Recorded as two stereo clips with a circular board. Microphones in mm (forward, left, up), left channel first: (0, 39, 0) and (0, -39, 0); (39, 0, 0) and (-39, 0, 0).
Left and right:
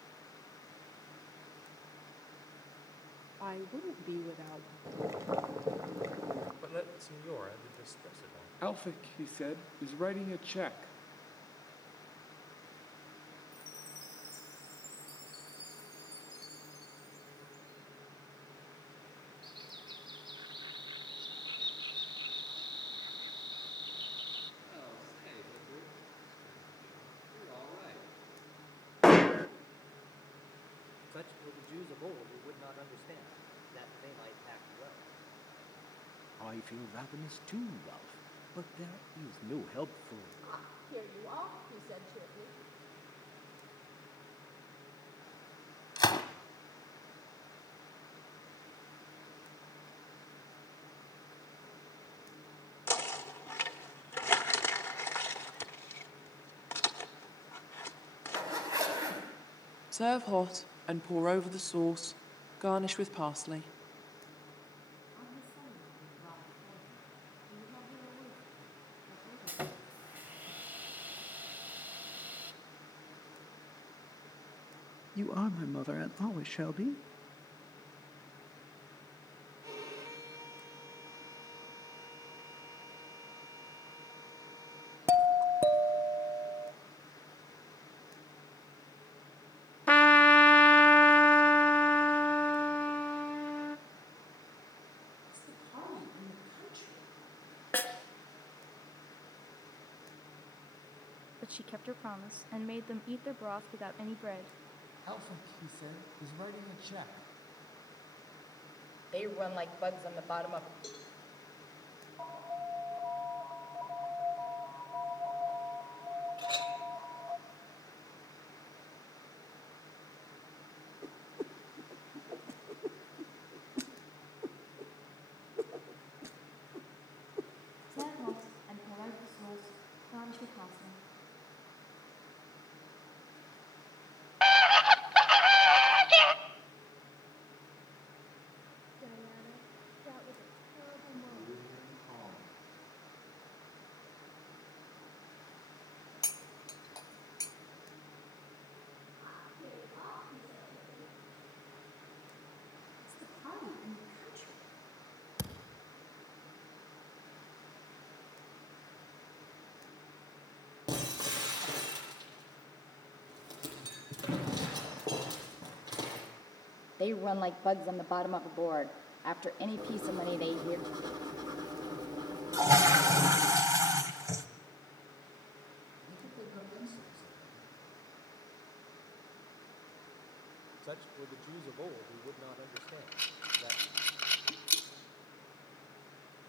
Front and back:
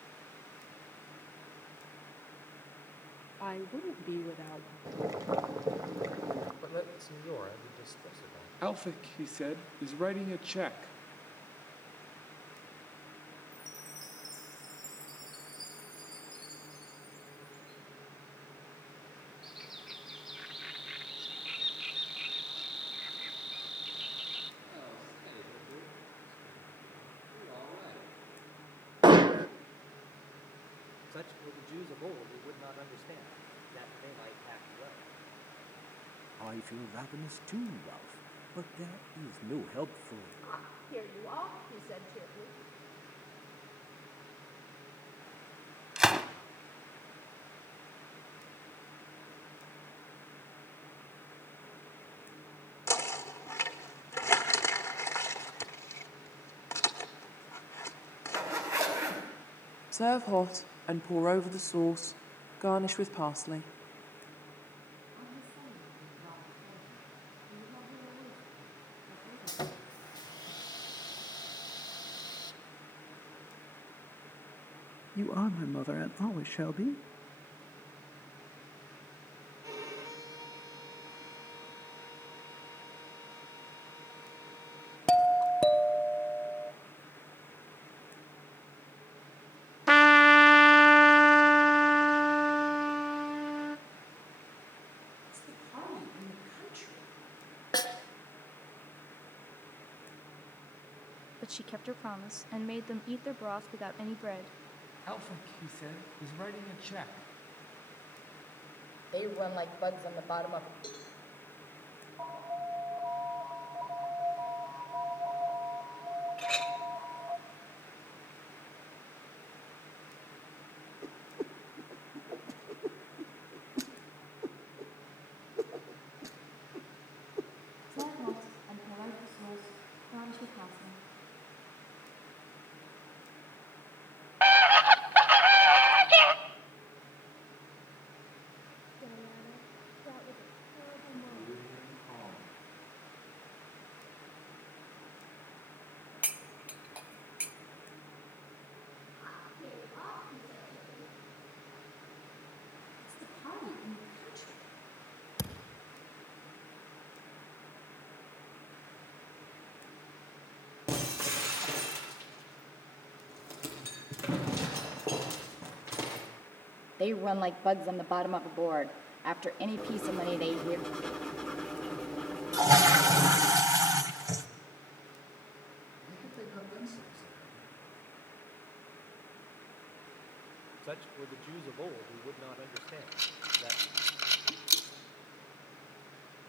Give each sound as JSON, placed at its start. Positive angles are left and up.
{"t": 3.4, "sound": "a woman speaking", "azimuth_deg": -65, "distance_m": 0.9}
{"t": 4.8, "sound": "boiling", "azimuth_deg": -140, "distance_m": 1.0}
{"t": 6.6, "sound": "a man speaking", "azimuth_deg": 0, "distance_m": 2.5}
{"t": 8.6, "sound": "a man speaking", "azimuth_deg": 120, "distance_m": 1.2}
{"t": 13.5, "sound": "a chime", "azimuth_deg": 165, "distance_m": 5.0}
{"t": 19.4, "sound": "a bird", "azimuth_deg": -95, "distance_m": 0.7}
{"t": 24.6, "sound": "a man speaking", "azimuth_deg": -175, "distance_m": 8.0}
{"t": 29.0, "sound": "hammering", "azimuth_deg": 175, "distance_m": 0.6}
{"t": 31.1, "sound": "a man speaking", "azimuth_deg": -150, "distance_m": 2.0}
{"t": 36.4, "sound": "a man speaking", "azimuth_deg": 155, "distance_m": 0.7}
{"t": 40.4, "sound": "a woman speaking", "azimuth_deg": -55, "distance_m": 2.0}
{"t": 46.0, "sound": "a gunshot", "azimuth_deg": 100, "distance_m": 1.3}
{"t": 52.9, "sound": "knocking", "azimuth_deg": 35, "distance_m": 1.3}
{"t": 58.3, "sound": "a zipper", "azimuth_deg": -135, "distance_m": 5.0}
{"t": 59.9, "sound": "a woman speaking", "azimuth_deg": -10, "distance_m": 0.7}
{"t": 65.2, "sound": "a woman speaking", "azimuth_deg": 160, "distance_m": 7.5}
{"t": 69.5, "sound": "sawing", "azimuth_deg": -25, "distance_m": 0.9}
{"t": 75.2, "sound": "a man speaking", "azimuth_deg": 15, "distance_m": 0.7}
{"t": 79.6, "sound": "a violin", "azimuth_deg": -140, "distance_m": 2.5}
{"t": 85.1, "sound": "a doorbell", "azimuth_deg": -70, "distance_m": 1.1}
{"t": 89.9, "sound": "a trumpet", "azimuth_deg": 90, "distance_m": 1.0}
{"t": 95.3, "sound": "a woman speaking", "azimuth_deg": -120, "distance_m": 9.0}
{"t": 97.7, "sound": "a snare drum", "azimuth_deg": 20, "distance_m": 2.0}
{"t": 101.4, "sound": "a woman speaking", "azimuth_deg": -115, "distance_m": 0.5}
{"t": 105.1, "sound": "a man speaking", "azimuth_deg": -80, "distance_m": 3.5}
{"t": 109.1, "sound": "a woman speaking", "azimuth_deg": 5, "distance_m": 2.5}
{"t": 110.8, "sound": "a cowbell", "azimuth_deg": -5, "distance_m": 7.5}
{"t": 112.2, "sound": "an alarm", "azimuth_deg": -140, "distance_m": 3.0}
{"t": 116.4, "sound": "a clink", "azimuth_deg": -80, "distance_m": 1.9}
{"t": 121.0, "sound": "a whoosh", "azimuth_deg": -140, "distance_m": 0.9}
{"t": 127.9, "sound": "a woman speaking", "azimuth_deg": -175, "distance_m": 4.0}
{"t": 134.4, "sound": "a scream", "azimuth_deg": -165, "distance_m": 1.0}
{"t": 139.0, "sound": "a woman speaking", "azimuth_deg": -20, "distance_m": 2.5}
{"t": 141.1, "sound": "a man speaking", "azimuth_deg": -60, "distance_m": 8.0}
{"t": 146.2, "sound": "cutlery clinking", "azimuth_deg": 110, "distance_m": 0.6}
{"t": 149.2, "sound": "a woman speaking", "azimuth_deg": -85, "distance_m": 8.5}
{"t": 153.0, "sound": "a woman speaking", "azimuth_deg": -35, "distance_m": 9.0}
{"t": 155.4, "sound": "a thud", "azimuth_deg": -40, "distance_m": 1.7}
{"t": 160.9, "sound": "breaking glass", "azimuth_deg": -125, "distance_m": 7.0}
{"t": 167.0, "sound": "a woman speaking", "azimuth_deg": 135, "distance_m": 0.9}
{"t": 169.8, "sound": "writing", "azimuth_deg": -80, "distance_m": 2.0}
{"t": 172.5, "sound": "a toilet flushing", "azimuth_deg": -140, "distance_m": 1.6}
{"t": 176.0, "sound": "a man speaking", "azimuth_deg": -95, "distance_m": 7.5}
{"t": 180.8, "sound": "a man speaking", "azimuth_deg": -110, "distance_m": 1.8}
{"t": 182.8, "sound": "breathing", "azimuth_deg": 145, "distance_m": 1.6}